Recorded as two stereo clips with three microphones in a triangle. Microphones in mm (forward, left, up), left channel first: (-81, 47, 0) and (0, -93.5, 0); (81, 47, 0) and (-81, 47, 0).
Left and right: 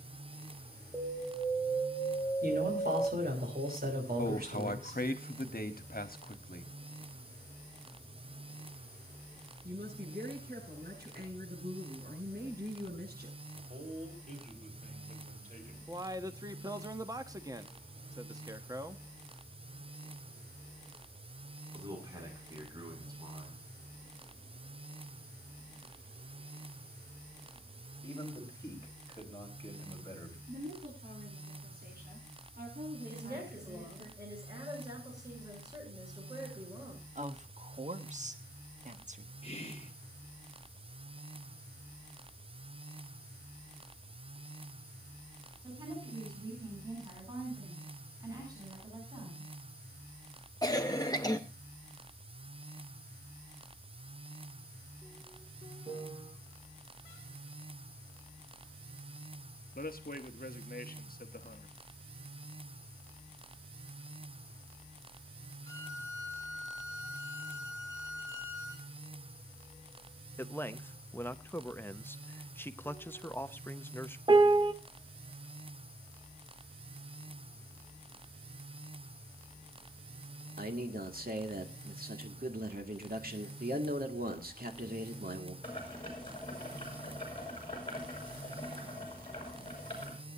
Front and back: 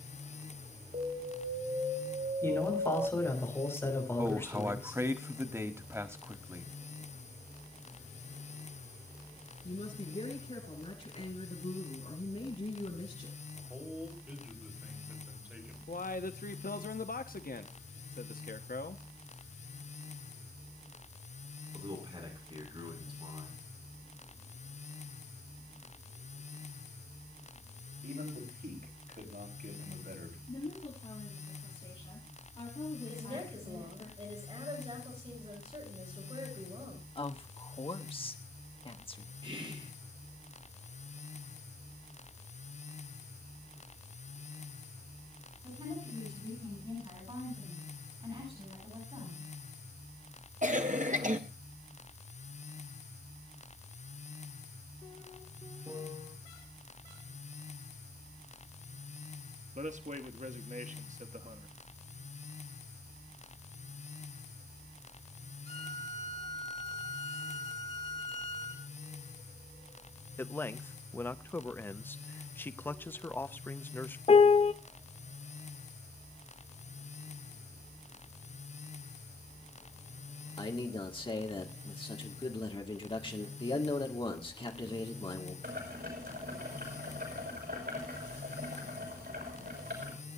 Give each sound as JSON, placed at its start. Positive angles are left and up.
{"t": 0.9, "sound": "an alarm", "azimuth_deg": -155, "distance_m": 5.0}
{"t": 2.4, "sound": "a man speaking", "azimuth_deg": -75, "distance_m": 5.5}
{"t": 4.2, "sound": "a man speaking", "azimuth_deg": 105, "distance_m": 1.3}
{"t": 9.6, "sound": "a woman speaking", "azimuth_deg": -50, "distance_m": 8.0}
{"t": 13.6, "sound": "a man speaking", "azimuth_deg": -100, "distance_m": 4.5}
{"t": 15.9, "sound": "a man speaking", "azimuth_deg": 5, "distance_m": 0.8}
{"t": 21.7, "sound": "a man speaking", "azimuth_deg": -125, "distance_m": 7.0}
{"t": 28.0, "sound": "a man speaking", "azimuth_deg": -175, "distance_m": 4.5}
{"t": 30.5, "sound": "a woman speaking", "azimuth_deg": -55, "distance_m": 5.5}
{"t": 33.1, "sound": "a woman speaking", "azimuth_deg": -130, "distance_m": 8.5}
{"t": 37.1, "sound": "a woman speaking", "azimuth_deg": -45, "distance_m": 1.3}
{"t": 39.4, "sound": "whispering", "azimuth_deg": 135, "distance_m": 0.8}
{"t": 45.6, "sound": "a woman speaking", "azimuth_deg": -125, "distance_m": 9.5}
{"t": 50.6, "sound": "a cough", "azimuth_deg": 180, "distance_m": 0.8}
{"t": 55.9, "sound": "a piano", "azimuth_deg": -115, "distance_m": 7.5}
{"t": 59.8, "sound": "a man speaking", "azimuth_deg": 140, "distance_m": 1.1}
{"t": 65.7, "sound": "a violin", "azimuth_deg": -170, "distance_m": 2.5}
{"t": 70.4, "sound": "a man speaking", "azimuth_deg": 60, "distance_m": 0.7}
{"t": 74.3, "sound": "a piano", "azimuth_deg": -20, "distance_m": 0.6}
{"t": 80.6, "sound": "a man speaking", "azimuth_deg": -55, "distance_m": 2.0}
{"t": 85.6, "sound": "boiling", "azimuth_deg": 180, "distance_m": 6.0}